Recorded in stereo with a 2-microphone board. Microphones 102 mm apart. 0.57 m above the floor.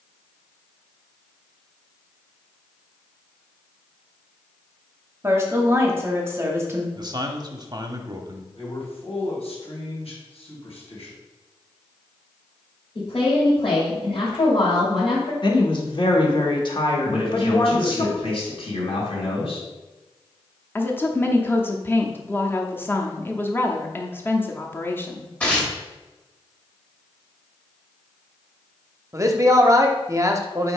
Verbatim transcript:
First, the lights are of service to. The silence was finally broken. They were full of strange superstition. He played and he played, and after a while, one after. Then he was very, very tired, Would it have but he killed wanted to you if you sleep. had placed it to your mouth or nose? As it took many coats of paint to blot out the sign, it was rather an expensive operation. "Will this be all right?" he asked, holding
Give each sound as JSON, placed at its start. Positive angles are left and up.
{"t": 5.2, "sound": "a woman speaking", "side_deg": -25, "distance_m": 1.2}
{"t": 7.0, "sound": "a man speaking", "side_deg": -40, "distance_m": 0.8}
{"t": 8.6, "sound": "a man speaking", "side_deg": 75, "distance_m": 3.0}
{"t": 12.9, "sound": "a woman speaking", "side_deg": 65, "distance_m": 2.5}
{"t": 15.4, "sound": "a woman speaking", "side_deg": 55, "distance_m": 1.3}
{"t": 17.0, "sound": "a man speaking", "side_deg": 70, "distance_m": 3.0}
{"t": 20.8, "sound": "a woman speaking", "side_deg": 20, "distance_m": 0.8}
{"t": 25.4, "sound": "tearing paper", "side_deg": 10, "distance_m": 1.3}
{"t": 29.1, "sound": "a man speaking", "side_deg": -30, "distance_m": 0.8}